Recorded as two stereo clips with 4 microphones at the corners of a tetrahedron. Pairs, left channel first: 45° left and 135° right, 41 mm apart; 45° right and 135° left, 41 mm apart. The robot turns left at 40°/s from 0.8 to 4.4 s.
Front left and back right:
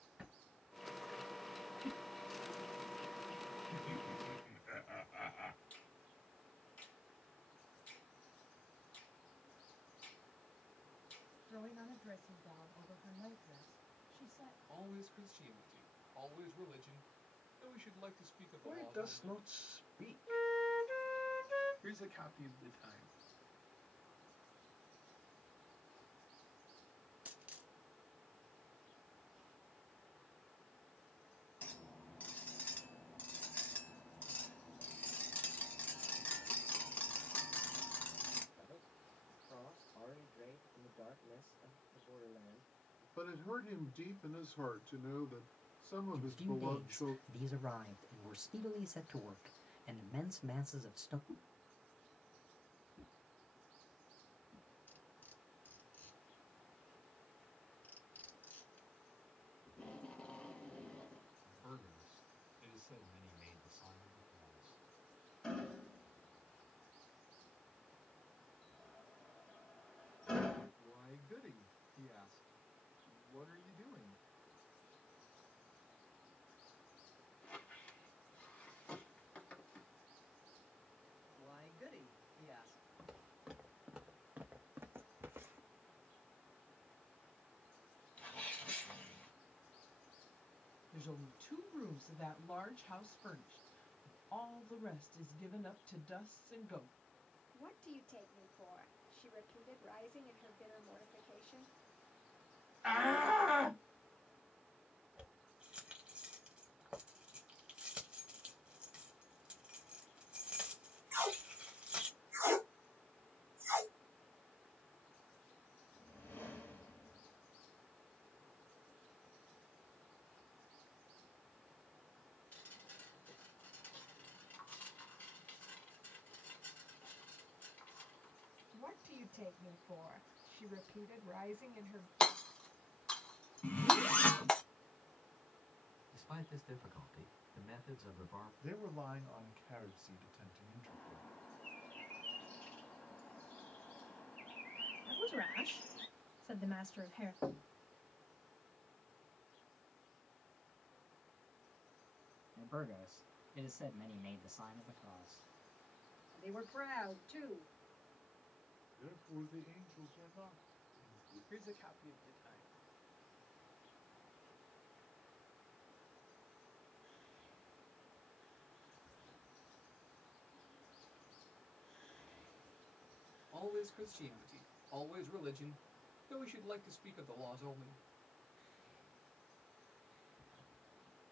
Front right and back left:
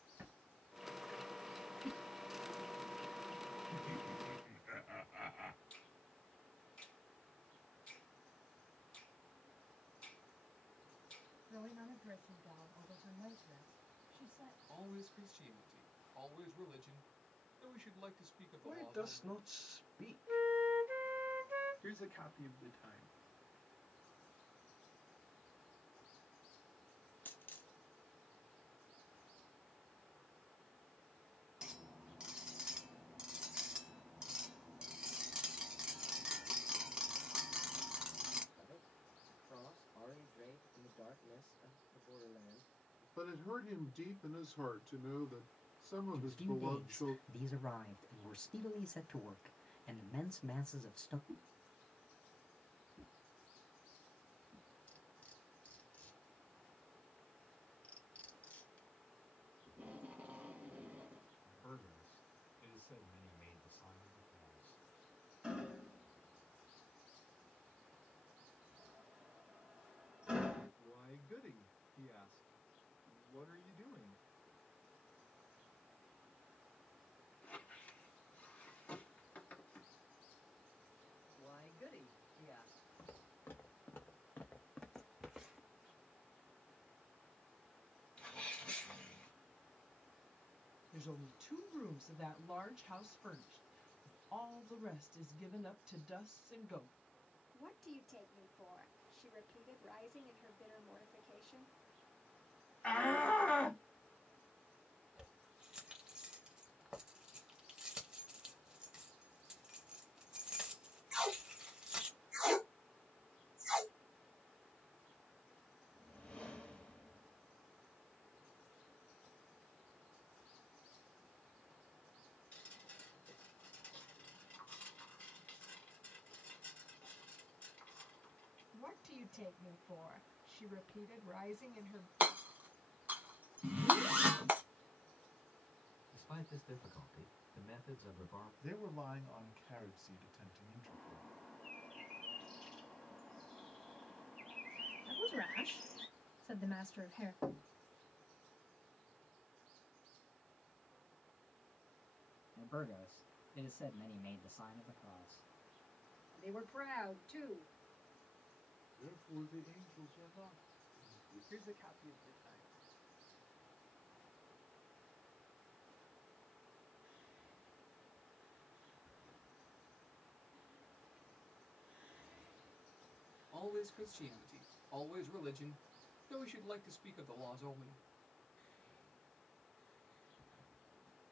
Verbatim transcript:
Throwing on a dressing gown over her nightdress, she said, "Always Christianity, always religion, and we should like to speak of the law." Why does not speak? Here's a copy of the Times. Already draped in the darkness of the borderland. But it hurt him deep in his heart to know that some of his beloved children. These arrived and were speedily set to work, and immense masses of stone. Burgos, it is said many made the sign of the cross. Why, goody, he asked. What are you doing? Why, goody, he asked. There's only two rooms of that large house furnished. All the rest is given up to dusts and ghosts. What do you take me for? She repeated, rising in her bitter mortification. Ah! What do you take me for? She repeated, rising in her... Despite this difficulty, the methods of Brevard... They were lying on a carriage seat attempting intercourse. That was rash, said the master of hair. At Burgos, it is said many made the sign of the cross. And they were proud, too. Therefore the angels are not included. Here's a copy of the Times. Always Christianity, always religion, though we should like to speak of the laws only.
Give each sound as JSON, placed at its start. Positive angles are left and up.
{"t": 0.2, "sound": "a drawer", "azimuth_deg": 150, "distance_m": 1.8}
{"t": 1.8, "sound": "a whoosh", "azimuth_deg": 170, "distance_m": 1.7}
{"t": 3.7, "sound": "laughter", "azimuth_deg": 115, "distance_m": 1.4}
{"t": 5.7, "sound": "a finger snap", "azimuth_deg": 5, "distance_m": 1.5}
{"t": 11.5, "sound": "a woman speaking", "azimuth_deg": 130, "distance_m": 1.1}
{"t": 14.7, "sound": "a man speaking", "azimuth_deg": -175, "distance_m": 1.0}
{"t": 18.6, "sound": "a woman speaking", "azimuth_deg": -150, "distance_m": 1.1}
{"t": 20.3, "sound": "a flute", "azimuth_deg": 130, "distance_m": 0.6}
{"t": 21.8, "sound": "a man speaking", "azimuth_deg": -45, "distance_m": 1.8}
{"t": 27.2, "sound": "a dropped coin", "azimuth_deg": -80, "distance_m": 0.9}
{"t": 31.6, "sound": "a clink", "azimuth_deg": 70, "distance_m": 0.7}
{"t": 38.5, "sound": "a man speaking", "azimuth_deg": 10, "distance_m": 1.5}
{"t": 43.2, "sound": "a man speaking", "azimuth_deg": 35, "distance_m": 1.1}
{"t": 46.1, "sound": "a man speaking", "azimuth_deg": -80, "distance_m": 1.0}
{"t": 51.3, "sound": "a whoosh", "azimuth_deg": 170, "distance_m": 0.7}
{"t": 54.9, "sound": "cutlery clinking", "azimuth_deg": 5, "distance_m": 1.5}
{"t": 59.7, "sound": "tape being pulled", "azimuth_deg": 95, "distance_m": 0.8}
{"t": 61.5, "sound": "a man speaking", "azimuth_deg": -60, "distance_m": 2.0}
{"t": 65.4, "sound": "hammering", "azimuth_deg": 100, "distance_m": 1.1}
{"t": 70.8, "sound": "a man speaking", "azimuth_deg": -30, "distance_m": 1.8}
{"t": 77.4, "sound": "a squeak", "azimuth_deg": -5, "distance_m": 1.5}
{"t": 81.3, "sound": "a man speaking", "azimuth_deg": -50, "distance_m": 2.0}
{"t": 83.0, "sound": "footsteps", "azimuth_deg": -40, "distance_m": 1.4}
{"t": 88.2, "sound": "a sneeze", "azimuth_deg": 10, "distance_m": 2.0}
{"t": 90.9, "sound": "a woman speaking", "azimuth_deg": 75, "distance_m": 1.9}
{"t": 97.5, "sound": "a woman speaking", "azimuth_deg": 40, "distance_m": 1.1}
{"t": 102.8, "sound": "a shout", "azimuth_deg": -65, "distance_m": 1.7}
{"t": 105.2, "sound": "keys jangling", "azimuth_deg": -175, "distance_m": 1.0}
{"t": 111.1, "sound": "tape being pulled", "azimuth_deg": -150, "distance_m": 1.1}
{"t": 115.9, "sound": "a whoosh", "azimuth_deg": 15, "distance_m": 1.4}
{"t": 122.5, "sound": "dripping", "azimuth_deg": 5, "distance_m": 1.6}
{"t": 128.7, "sound": "a woman speaking", "azimuth_deg": -145, "distance_m": 1.5}
{"t": 132.2, "sound": "hammering", "azimuth_deg": 105, "distance_m": 0.6}
{"t": 133.6, "sound": "a zipper", "azimuth_deg": 85, "distance_m": 1.4}
{"t": 136.1, "sound": "a man speaking", "azimuth_deg": -65, "distance_m": 2.5}
{"t": 138.6, "sound": "a man speaking", "azimuth_deg": -140, "distance_m": 0.9}
{"t": 140.8, "sound": "a bird", "azimuth_deg": 30, "distance_m": 1.8}
{"t": 145.1, "sound": "a woman speaking", "azimuth_deg": -10, "distance_m": 1.2}
{"t": 147.4, "sound": "knocking", "azimuth_deg": 35, "distance_m": 0.8}
{"t": 152.6, "sound": "a man speaking", "azimuth_deg": -60, "distance_m": 2.0}
{"t": 156.3, "sound": "a woman speaking", "azimuth_deg": 5, "distance_m": 1.9}
{"t": 159.0, "sound": "a man speaking", "azimuth_deg": -90, "distance_m": 1.2}
{"t": 161.5, "sound": "a man speaking", "azimuth_deg": 110, "distance_m": 1.2}
{"t": 167.0, "sound": "whispering", "azimuth_deg": 105, "distance_m": 1.4}
{"t": 173.5, "sound": "a man speaking", "azimuth_deg": -110, "distance_m": 1.0}
{"t": 178.6, "sound": "whispering", "azimuth_deg": -35, "distance_m": 1.0}